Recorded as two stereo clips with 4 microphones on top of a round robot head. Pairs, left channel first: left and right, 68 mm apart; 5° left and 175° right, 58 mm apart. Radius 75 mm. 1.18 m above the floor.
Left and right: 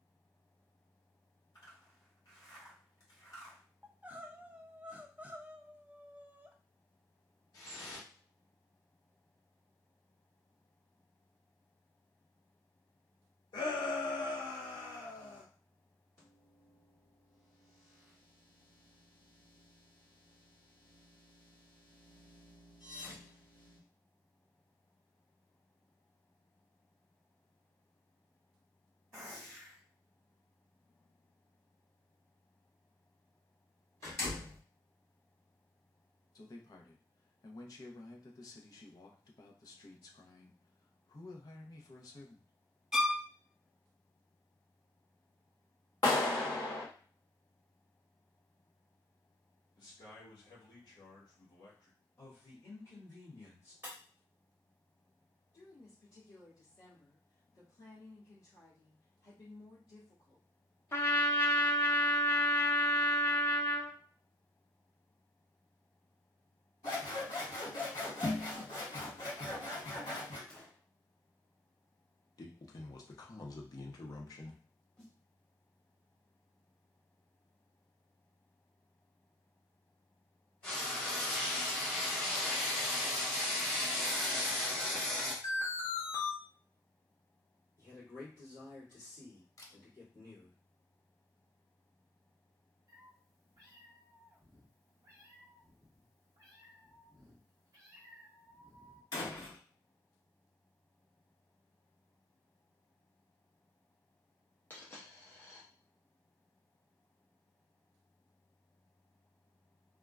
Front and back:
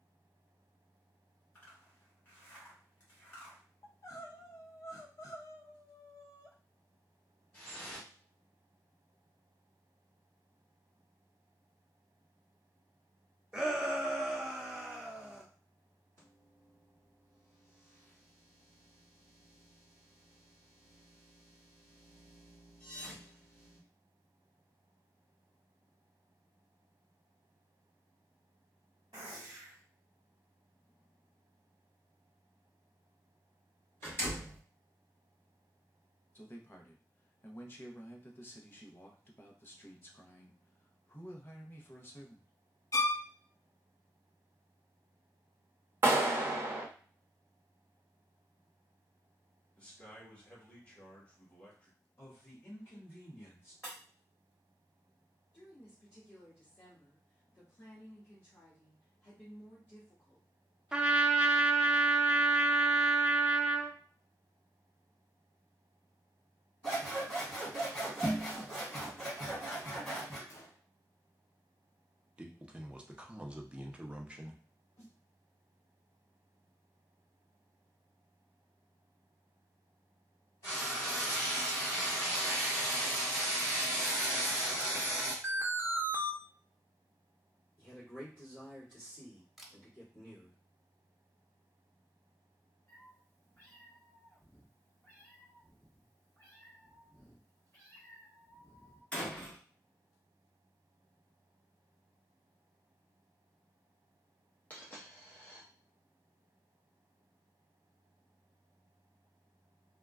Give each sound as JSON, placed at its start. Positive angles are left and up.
{"t": 1.6, "sound": "a zipper", "azimuth_deg": 55, "distance_m": 1.5}
{"t": 3.8, "sound": "crying", "azimuth_deg": -20, "distance_m": 0.5}
{"t": 7.5, "sound": "dripping", "azimuth_deg": 60, "distance_m": 2.0}
{"t": 13.5, "sound": "a shout", "azimuth_deg": 105, "distance_m": 0.5}
{"t": 16.2, "sound": "a microwave", "azimuth_deg": 40, "distance_m": 2.0}
{"t": 22.8, "sound": "a thud", "azimuth_deg": 70, "distance_m": 2.0}
{"t": 29.1, "sound": "a gunshot", "azimuth_deg": -160, "distance_m": 1.1}
{"t": 34.0, "sound": "a door slam", "azimuth_deg": 50, "distance_m": 1.8}
{"t": 36.4, "sound": "a man speaking", "azimuth_deg": 60, "distance_m": 0.7}
{"t": 42.9, "sound": "a violin", "azimuth_deg": -5, "distance_m": 0.6}
{"t": 46.0, "sound": "a clap", "azimuth_deg": 140, "distance_m": 0.7}
{"t": 49.8, "sound": "a man speaking", "azimuth_deg": 70, "distance_m": 1.3}
{"t": 52.2, "sound": "a woman speaking", "azimuth_deg": 45, "distance_m": 1.5}
{"t": 53.8, "sound": "breaking glass", "azimuth_deg": -50, "distance_m": 0.9}
{"t": 55.5, "sound": "a woman speaking", "azimuth_deg": 60, "distance_m": 1.5}
{"t": 60.9, "sound": "a trumpet", "azimuth_deg": 110, "distance_m": 0.8}
{"t": 66.8, "sound": "scissors", "azimuth_deg": 85, "distance_m": 1.8}
{"t": 70.5, "sound": "a gunshot", "azimuth_deg": 15, "distance_m": 0.8}
{"t": 72.4, "sound": "a man speaking", "azimuth_deg": 115, "distance_m": 0.7}
{"t": 75.0, "sound": "a snare drum", "azimuth_deg": 20, "distance_m": 1.3}
{"t": 80.6, "sound": "frying", "azimuth_deg": 25, "distance_m": 1.4}
{"t": 85.4, "sound": "an alarm", "azimuth_deg": 130, "distance_m": 0.8}
{"t": 87.8, "sound": "a man speaking", "azimuth_deg": 50, "distance_m": 2.0}
{"t": 89.6, "sound": "a camera shutter", "azimuth_deg": 95, "distance_m": 0.8}
{"t": 92.9, "sound": "a cat meowing", "azimuth_deg": -65, "distance_m": 0.7}
{"t": 99.1, "sound": "a door slam", "azimuth_deg": 70, "distance_m": 1.2}
{"t": 104.7, "sound": "a dropped coin", "azimuth_deg": 45, "distance_m": 0.6}